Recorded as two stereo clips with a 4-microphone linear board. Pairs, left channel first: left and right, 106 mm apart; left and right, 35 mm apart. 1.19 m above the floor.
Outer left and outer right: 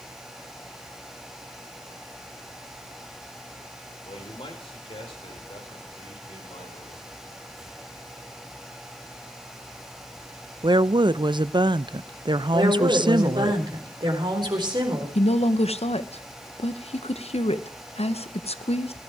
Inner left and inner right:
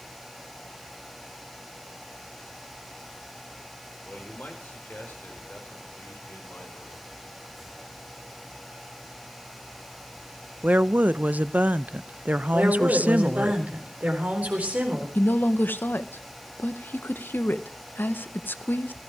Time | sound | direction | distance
4.0 | a man speaking | 55° left (ahead or behind) | 4 m
10.6 | a woman speaking | 45° right (ahead or behind) | 0.5 m
12.5 | a woman speaking | 45° right (ahead or behind) | 4 m
15.2 | a woman speaking | 75° left (ahead or behind) | 0.8 m